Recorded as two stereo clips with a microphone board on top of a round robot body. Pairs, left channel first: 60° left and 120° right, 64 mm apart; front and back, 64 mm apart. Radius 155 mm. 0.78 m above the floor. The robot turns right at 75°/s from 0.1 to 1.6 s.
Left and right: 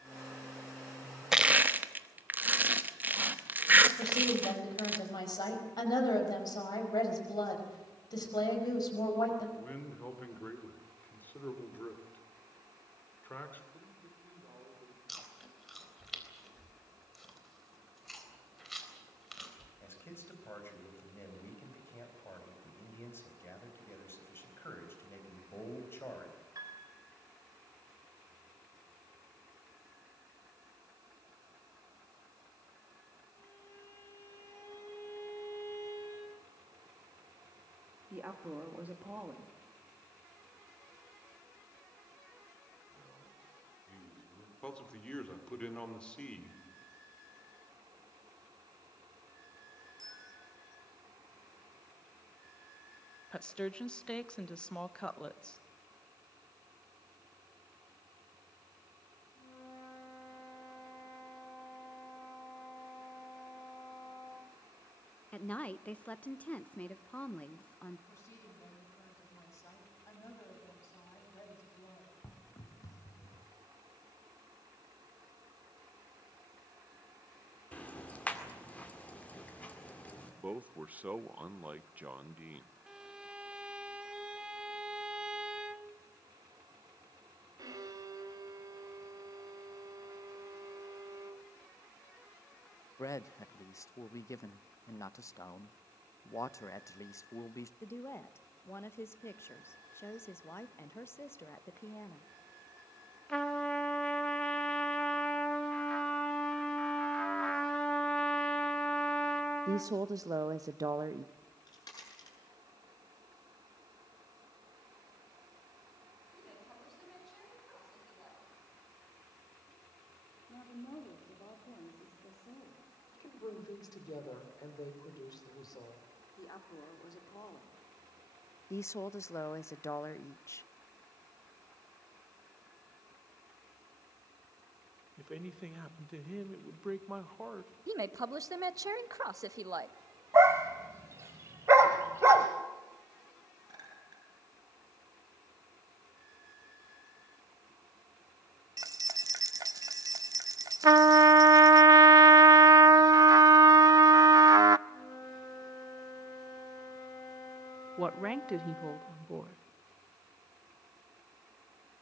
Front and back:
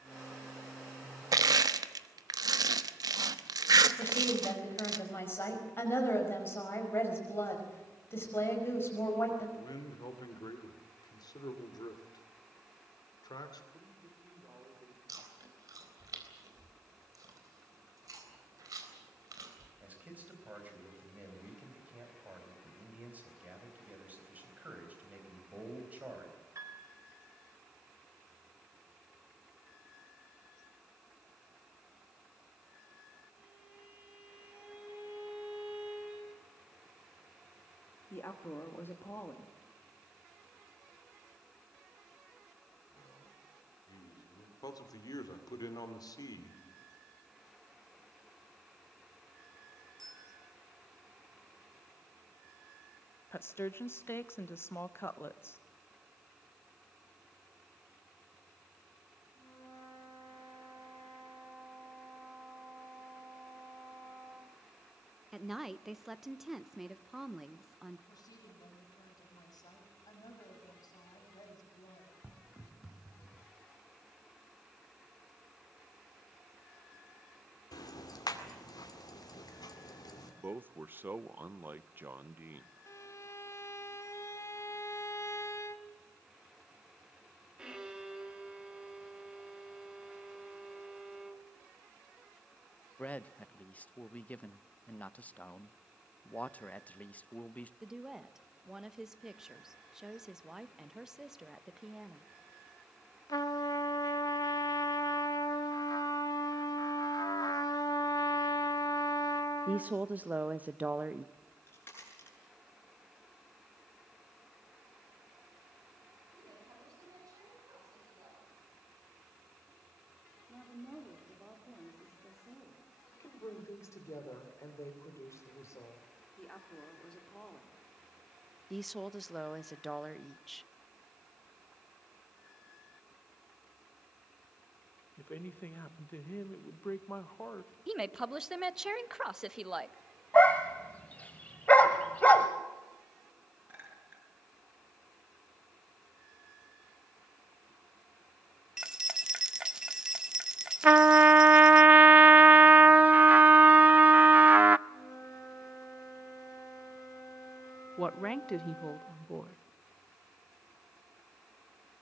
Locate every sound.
1.3 s crushing: 155° left, 1.3 m; by 5.0 s straight behind, 1.3 m
4.0 s a woman speaking: 55° left, 5.5 m
9.6 s a man speaking: straight ahead, 2.5 m
13.7 s a man speaking: 130° right, 4 m
15.1 s chewing: 150° left, 4 m
19.8 s a man speaking: 115° left, 4 m
26.6 s a piano: 140° right, 5 m
33.4 s a violin: 110° left, 6 m
38.1 s a woman speaking: 55° right, 1.5 m
42.9 s a man speaking: 20° right, 5 m
44.6 s a man speaking: 15° right, 3 m
50.0 s a bell: 150° right, 8.5 m
53.3 s a woman speaking: 5° right, 1.1 m
59.4 s a flute: 60° left, 8 m
65.3 s a woman speaking: 100° left, 0.9 m
68.1 s a woman speaking: 15° left, 7 m
72.2 s footsteps: 110° left, 1.6 m; by 73.4 s 80° left, 1.9 m
77.7 s ticking: 10° right, 2.5 m
80.4 s a man speaking: 165° right, 0.7 m
82.9 s a violin: 45° right, 1.3 m
87.6 s a violin: 105° right, 2 m
93.0 s a man speaking: 60° left, 0.7 m
97.8 s a woman speaking: 100° left, 1.1 m
103.3 s a trumpet: 15° right, 1.5 m
109.7 s a woman speaking: 120° right, 0.7 m
111.3 s a crack: 55° left, 7.5 m
116.3 s a woman speaking: 150° left, 7.5 m
120.5 s a woman speaking: 90° left, 2 m
123.1 s a woman speaking: 45° left, 3 m
126.4 s a woman speaking: 75° left, 2 m
128.7 s a woman speaking: 90° left, 0.6 m
135.2 s a man speaking: 45° right, 1.2 m
137.9 s a woman speaking: 100° right, 0.8 m
140.3 s a dog barking: 70° right, 1.0 m
143.7 s a clink: 125° right, 7 m
148.8 s keys jangling: 100° right, 0.7 m
150.8 s a trumpet: 120° right, 0.5 m
154.9 s a flute: 40° left, 7.5 m
158.0 s a woman speaking: 65° right, 0.6 m